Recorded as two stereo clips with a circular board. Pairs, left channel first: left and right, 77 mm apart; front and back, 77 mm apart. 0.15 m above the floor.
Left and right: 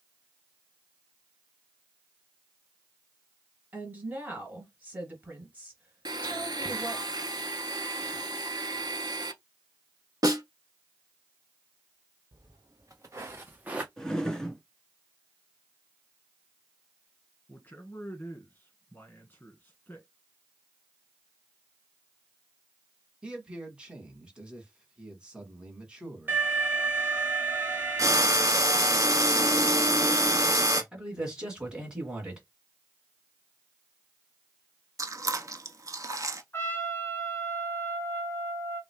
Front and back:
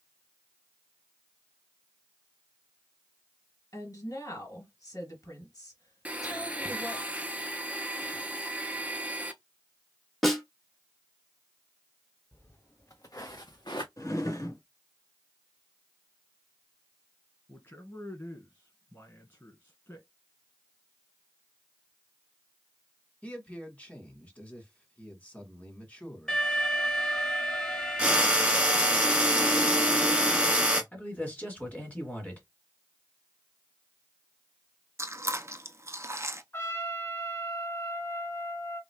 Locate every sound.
3.7 s a woman speaking: 25° right, 2.5 m
6.0 s a blender: 110° right, 0.7 m
10.2 s a snare drum: 90° right, 1.3 m
12.3 s footsteps: 55° right, 1.3 m; by 13.9 s 15° right, 0.8 m
14.0 s a drawer: 10° left, 1.3 m
17.5 s a man speaking: 40° left, 1.5 m
23.2 s a man speaking: 35° right, 1.4 m
26.3 s an alarm: 65° right, 1.7 m
28.0 s a drill: 110° right, 1.2 m
30.9 s a man speaking: 25° right, 1.8 m
35.0 s chewing: 130° right, 0.5 m
36.5 s a trumpet: 40° left, 1.4 m